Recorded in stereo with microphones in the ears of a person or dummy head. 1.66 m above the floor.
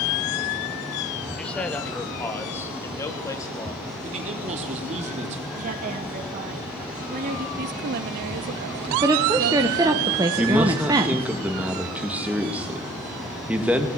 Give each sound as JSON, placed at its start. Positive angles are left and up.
{"t": 1.4, "sound": "a man speaking", "side_deg": 5, "distance_m": 1.9}
{"t": 4.0, "sound": "a man speaking", "side_deg": -35, "distance_m": 3.5}
{"t": 5.5, "sound": "a woman speaking", "side_deg": -40, "distance_m": 2.0}
{"t": 7.6, "sound": "a woman speaking", "side_deg": -50, "distance_m": 0.7}
{"t": 9.0, "sound": "a woman speaking", "side_deg": -15, "distance_m": 1.1}
{"t": 10.4, "sound": "a man speaking", "side_deg": -5, "distance_m": 2.5}